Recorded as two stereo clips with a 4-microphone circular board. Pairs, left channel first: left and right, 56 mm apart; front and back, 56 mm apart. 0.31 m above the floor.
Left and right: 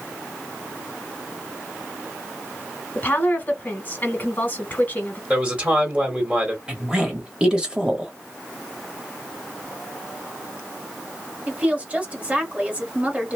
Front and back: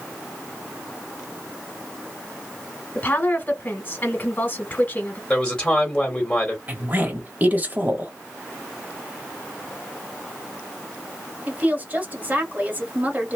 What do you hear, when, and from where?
3.0 s a woman speaking: 50° left, 1.2 m
5.3 s a man speaking: 55° right, 1.6 m
6.7 s a woman speaking: 150° right, 1.1 m
11.5 s a woman speaking: 135° right, 1.3 m